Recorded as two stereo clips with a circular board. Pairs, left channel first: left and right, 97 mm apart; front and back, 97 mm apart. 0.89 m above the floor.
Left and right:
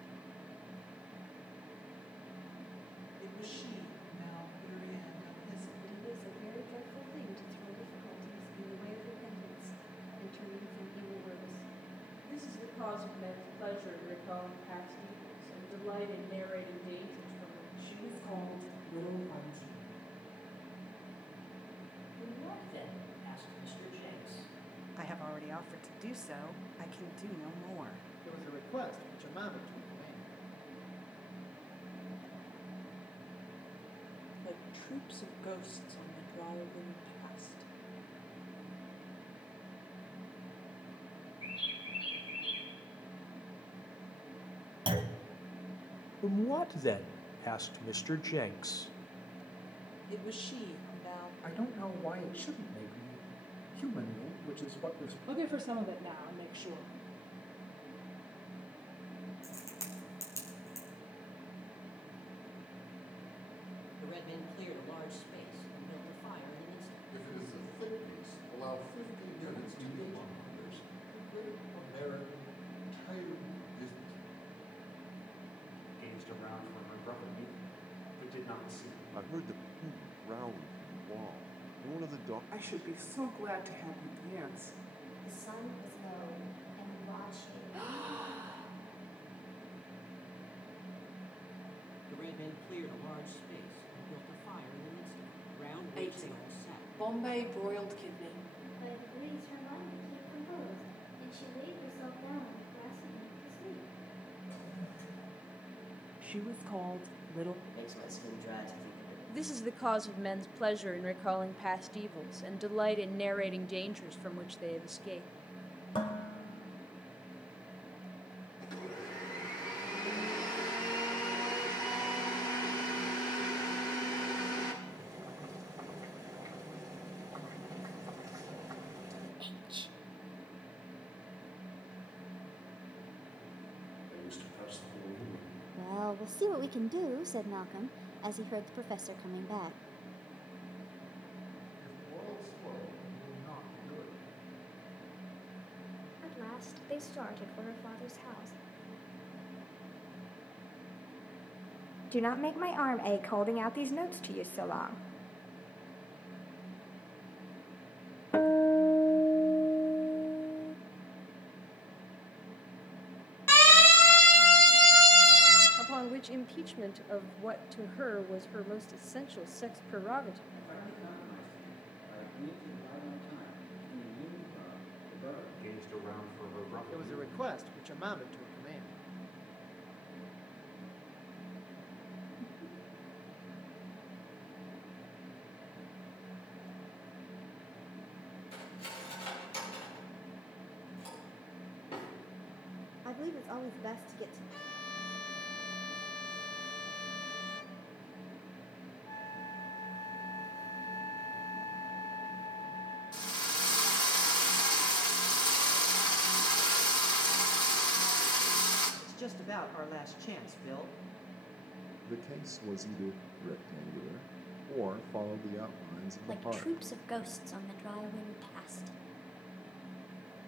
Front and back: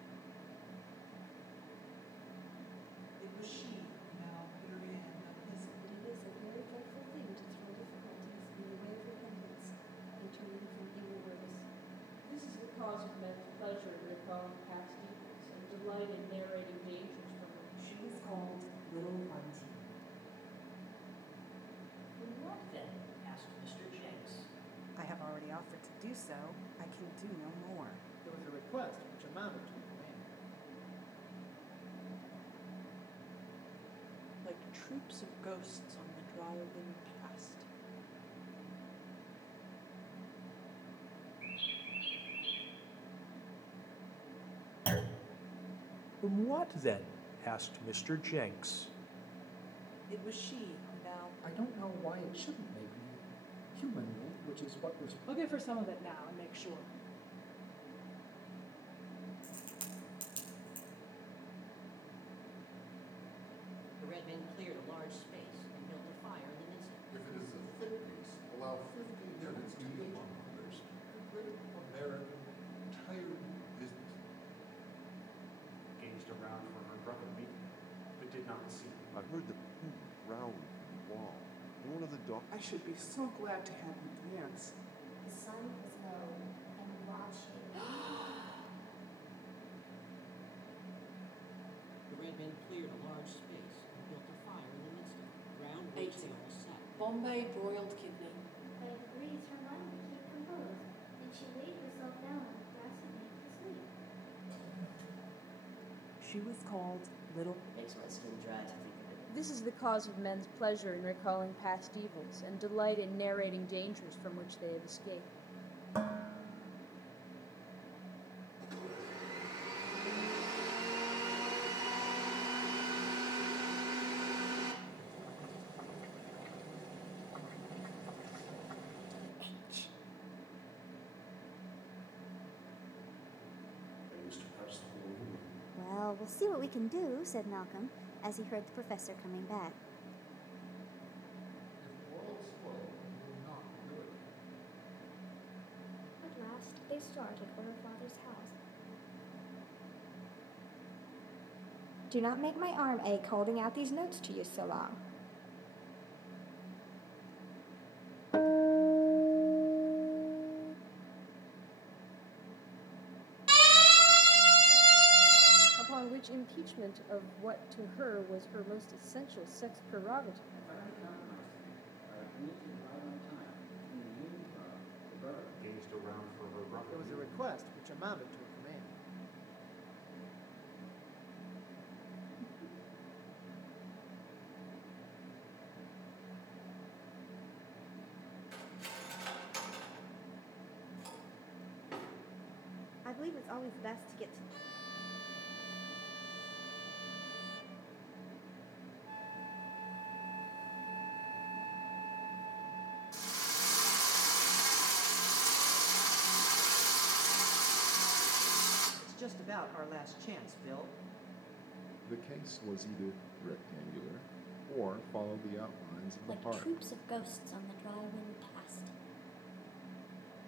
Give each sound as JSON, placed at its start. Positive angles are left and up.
{"t": 3.2, "sound": "a woman speaking", "azimuth_deg": 120, "distance_m": 9.0}
{"t": 5.8, "sound": "a woman speaking", "azimuth_deg": 170, "distance_m": 5.0}
{"t": 12.2, "sound": "a woman speaking", "azimuth_deg": 160, "distance_m": 5.0}
{"t": 17.8, "sound": "a woman speaking", "azimuth_deg": 55, "distance_m": 8.0}
{"t": 22.2, "sound": "a man speaking", "azimuth_deg": 80, "distance_m": 8.5}
{"t": 25.0, "sound": "a woman speaking", "azimuth_deg": -170, "distance_m": 0.9}
{"t": 28.2, "sound": "a man speaking", "azimuth_deg": 65, "distance_m": 1.6}
{"t": 34.4, "sound": "a woman speaking", "azimuth_deg": 100, "distance_m": 1.4}
{"t": 41.4, "sound": "a bird", "azimuth_deg": 115, "distance_m": 8.5}
{"t": 44.9, "sound": "a clunk", "azimuth_deg": -70, "distance_m": 1.8}
{"t": 46.2, "sound": "a man speaking", "azimuth_deg": 50, "distance_m": 0.7}
{"t": 50.1, "sound": "a woman speaking", "azimuth_deg": 65, "distance_m": 1.7}
{"t": 51.4, "sound": "a man speaking", "azimuth_deg": 20, "distance_m": 2.0}
{"t": 55.3, "sound": "a woman speaking", "azimuth_deg": -75, "distance_m": 1.5}
{"t": 59.4, "sound": "a crack", "azimuth_deg": 150, "distance_m": 3.5}
{"t": 64.0, "sound": "a man speaking", "azimuth_deg": 100, "distance_m": 3.5}
{"t": 67.1, "sound": "a man speaking", "azimuth_deg": 65, "distance_m": 4.5}
{"t": 69.4, "sound": "a man speaking", "azimuth_deg": 90, "distance_m": 5.5}
{"t": 75.9, "sound": "a man speaking", "azimuth_deg": 100, "distance_m": 5.5}
{"t": 79.1, "sound": "a man speaking", "azimuth_deg": -45, "distance_m": 0.6}
{"t": 82.5, "sound": "a woman speaking", "azimuth_deg": -155, "distance_m": 2.5}
{"t": 85.2, "sound": "a woman speaking", "azimuth_deg": 115, "distance_m": 6.5}
{"t": 87.7, "sound": "a gasp", "azimuth_deg": -160, "distance_m": 3.0}
{"t": 92.1, "sound": "a man speaking", "azimuth_deg": 25, "distance_m": 2.0}
{"t": 96.0, "sound": "a woman speaking", "azimuth_deg": 170, "distance_m": 2.5}
{"t": 98.8, "sound": "a woman speaking", "azimuth_deg": 115, "distance_m": 5.0}
{"t": 104.5, "sound": "a toilet flushing", "azimuth_deg": 160, "distance_m": 3.5}
{"t": 106.2, "sound": "a woman speaking", "azimuth_deg": -25, "distance_m": 0.8}
{"t": 107.7, "sound": "a man speaking", "azimuth_deg": 135, "distance_m": 4.5}
{"t": 109.3, "sound": "a woman speaking", "azimuth_deg": -5, "distance_m": 0.5}
{"t": 116.0, "sound": "dishes clattering", "azimuth_deg": 120, "distance_m": 2.0}
{"t": 118.6, "sound": "a blender", "azimuth_deg": 130, "distance_m": 8.0}
{"t": 124.8, "sound": "boiling", "azimuth_deg": -145, "distance_m": 3.0}
{"t": 129.4, "sound": "whispering", "azimuth_deg": -115, "distance_m": 0.9}
{"t": 134.1, "sound": "a man speaking", "azimuth_deg": 105, "distance_m": 8.0}
{"t": 135.8, "sound": "a woman speaking", "azimuth_deg": -55, "distance_m": 0.5}
{"t": 141.8, "sound": "a man speaking", "azimuth_deg": 145, "distance_m": 8.0}
{"t": 146.2, "sound": "a woman speaking", "azimuth_deg": 5, "distance_m": 1.5}
{"t": 152.1, "sound": "a woman speaking", "azimuth_deg": 160, "distance_m": 0.7}
{"t": 158.3, "sound": "a guitar", "azimuth_deg": 30, "distance_m": 0.6}
{"t": 163.5, "sound": "a siren", "azimuth_deg": 155, "distance_m": 5.0}
{"t": 165.8, "sound": "a woman speaking", "azimuth_deg": -175, "distance_m": 0.5}
{"t": 170.5, "sound": "a man speaking", "azimuth_deg": 100, "distance_m": 8.5}
{"t": 175.5, "sound": "a man speaking", "azimuth_deg": 135, "distance_m": 6.5}
{"t": 176.9, "sound": "a man speaking", "azimuth_deg": -170, "distance_m": 0.8}
{"t": 182.4, "sound": "laughter", "azimuth_deg": 80, "distance_m": 5.5}
{"t": 188.5, "sound": "cutlery clinking", "azimuth_deg": 95, "distance_m": 8.0}
{"t": 193.1, "sound": "a woman speaking", "azimuth_deg": -75, "distance_m": 0.6}
{"t": 194.5, "sound": "a violin", "azimuth_deg": 15, "distance_m": 1.3}
{"t": 199.1, "sound": "a flute", "azimuth_deg": 145, "distance_m": 0.9}
{"t": 203.1, "sound": "a drill", "azimuth_deg": 55, "distance_m": 2.5}
{"t": 209.0, "sound": "a man speaking", "azimuth_deg": 130, "distance_m": 1.4}
{"t": 212.1, "sound": "a man speaking", "azimuth_deg": -65, "distance_m": 0.8}
{"t": 216.3, "sound": "a woman speaking", "azimuth_deg": 5, "distance_m": 1.2}